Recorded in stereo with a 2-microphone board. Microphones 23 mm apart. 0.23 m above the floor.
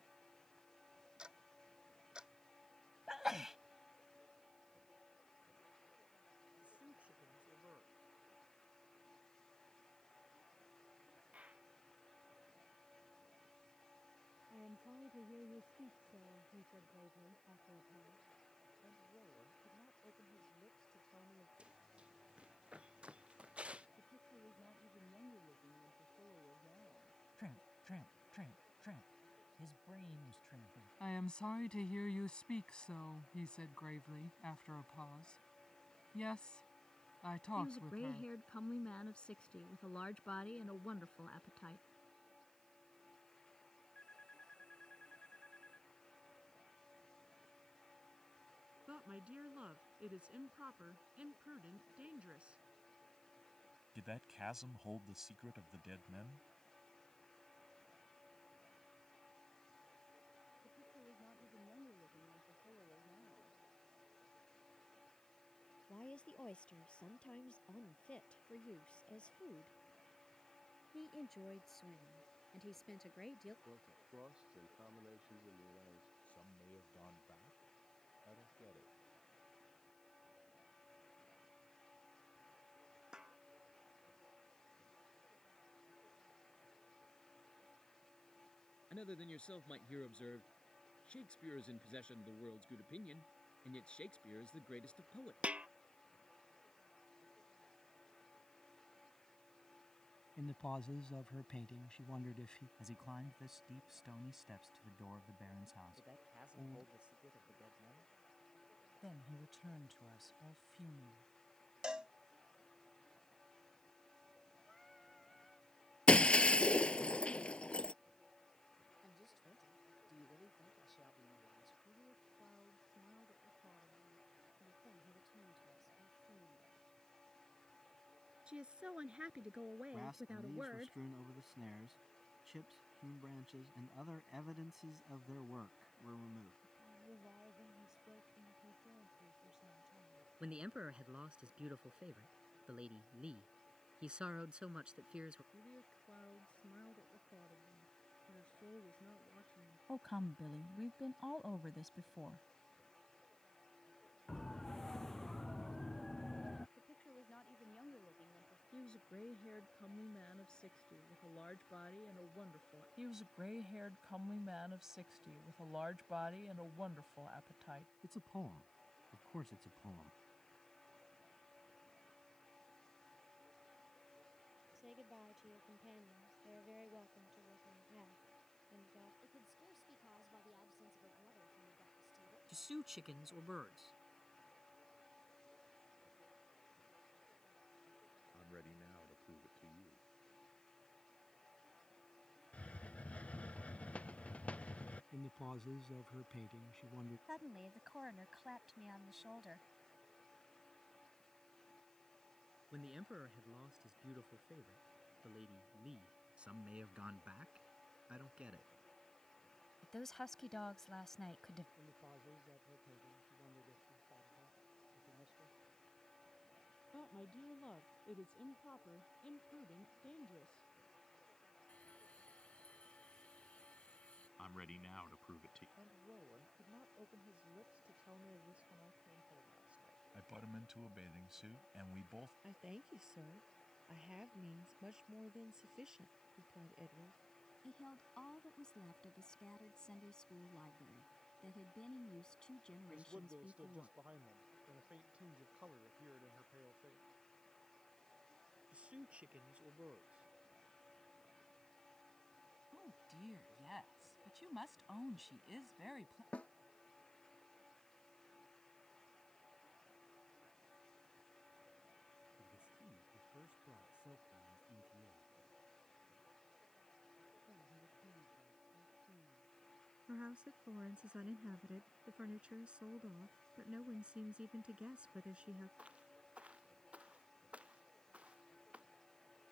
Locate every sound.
1.2 s ticking: 40° right (ahead or behind)
3.1 s a sneeze: 20° right (ahead or behind)
6.6 s a man speaking: 70° right (ahead or behind)
11.3 s a clap: 85° right
14.5 s a woman speaking: 50° right (ahead or behind)
18.8 s a woman speaking: 30° left (ahead or behind)
21.6 s running footsteps: 55° right (ahead or behind); by 23.9 s 65° right (ahead or behind)
24.0 s a woman speaking: 50° left (ahead or behind)
27.4 s a man speaking: 15° left (ahead or behind)
31.0 s a woman speaking: 45° left (ahead or behind)
37.6 s a woman speaking: 50° left (ahead or behind)
44.0 s a phone ringing: 65° left (ahead or behind)
48.9 s a woman speaking: 60° right (ahead or behind)
54.0 s a man speaking: 15° right (ahead or behind)
60.6 s a woman speaking: 65° left (ahead or behind)
65.9 s a woman speaking: 55° left (ahead or behind)
70.9 s a woman speaking: 15° left (ahead or behind)
73.7 s a man speaking: 40° right (ahead or behind)
76.2 s a man speaking: 75° left (ahead or behind)
83.1 s a snare drum: 35° right (ahead or behind)
88.9 s a man speaking: 55° left (ahead or behind)
95.4 s a snare drum: 70° right (ahead or behind)
100.4 s a man speaking: 40° left (ahead or behind)
102.8 s a man speaking: 15° right (ahead or behind)
106.0 s a man speaking: 55° right (ahead or behind)
109.0 s a woman speaking: centre (ahead or behind)
111.8 s a cowbell: 40° right (ahead or behind)
114.7 s singing: 5° left (ahead or behind)
116.1 s breaking glass: 60° left (ahead or behind)
119.0 s a man speaking: 5° left (ahead or behind)
121.8 s a woman speaking: 5° right (ahead or behind)
124.8 s a woman speaking: 5° left (ahead or behind)
128.5 s a woman speaking: 50° right (ahead or behind)
129.9 s a man speaking: 15° right (ahead or behind)
136.6 s a woman speaking: 25° right (ahead or behind)
140.4 s a man speaking: 50° right (ahead or behind)
145.5 s a woman speaking: 60° left (ahead or behind)
149.9 s a woman speaking: centre (ahead or behind)
154.3 s a siren: 25° left (ahead or behind); by 156.7 s 15° left (ahead or behind)
156.8 s a woman speaking: 50° left (ahead or behind)
158.7 s a woman speaking: 45° left (ahead or behind)
163.0 s a woman speaking: 25° right (ahead or behind)
168.0 s a man speaking: 10° left (ahead or behind)
174.8 s a woman speaking: 15° right (ahead or behind)
179.2 s a woman speaking: centre (ahead or behind)
182.5 s a man speaking: 10° right (ahead or behind)
188.3 s a man speaking: 60° left (ahead or behind)
192.5 s a hiss: 85° left
195.1 s a man speaking: 20° left (ahead or behind)
197.3 s a woman speaking: 10° right (ahead or behind)
202.7 s a man speaking: 20° right (ahead or behind)
206.4 s a man speaking: 60° right (ahead or behind)
209.8 s a woman speaking: 20° left (ahead or behind)
211.8 s a man speaking: 30° right (ahead or behind)
216.9 s a woman speaking: 45° left (ahead or behind)
221.7 s a bell: 85° left
224.4 s a man speaking: 25° left (ahead or behind)
225.8 s a woman speaking: 70° right (ahead or behind)
230.1 s a man speaking: 20° right (ahead or behind)
232.4 s a woman speaking: 25° right (ahead or behind)
237.6 s a woman speaking: 40° left (ahead or behind)
242.9 s a man speaking: 65° right (ahead or behind)
248.7 s a man speaking: 65° right (ahead or behind)
252.7 s a woman speaking: centre (ahead or behind)
256.3 s a snare drum: 75° left (ahead or behind)
262.4 s a man speaking: 55° right (ahead or behind)
267.5 s a woman speaking: 80° right
270.1 s a woman speaking: 60° right (ahead or behind)
275.8 s footsteps: 70° right (ahead or behind); by 278.9 s 75° right (ahead or behind)